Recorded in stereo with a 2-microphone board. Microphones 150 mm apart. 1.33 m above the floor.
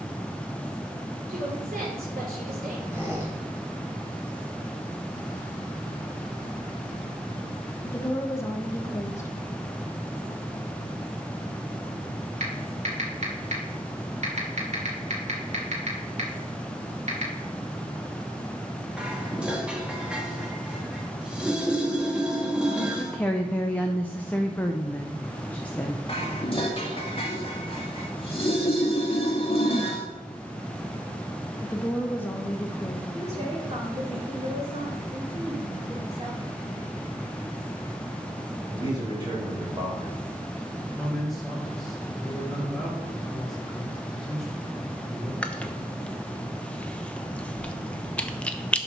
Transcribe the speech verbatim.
to consent that she was staying in bed. The door was already closed. Carry a very unnecessary burden then, she said. The door was already closed. He was very calm as if he was not thinking to himself. Please return with your father. No man stopped us. We were not allowed to cross the Constitution.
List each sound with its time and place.
1.3 s a woman speaking: 85° right, 3.5 m
2.9 s a squeak: 15° right (ahead or behind), 2 m
7.8 s a woman speaking: 20° left (ahead or behind), 1.2 m
12.4 s typing on a keyboard: 50° right (ahead or behind), 2 m
19.0 s dishes clattering: 5° right (ahead or behind), 1.4 m
23.0 s a woman speaking: 10° left (ahead or behind), 0.6 m
26.1 s dishes clattering: 40° left (ahead or behind), 1.6 m
31.6 s a woman speaking: 15° left (ahead or behind), 1.3 m
33.1 s a woman speaking: 45° right (ahead or behind), 3 m
38.7 s a man speaking: 25° right (ahead or behind), 3 m
40.9 s a man speaking: centre (ahead or behind), 3.5 m
45.4 s chewing: 10° left (ahead or behind), 0.7 m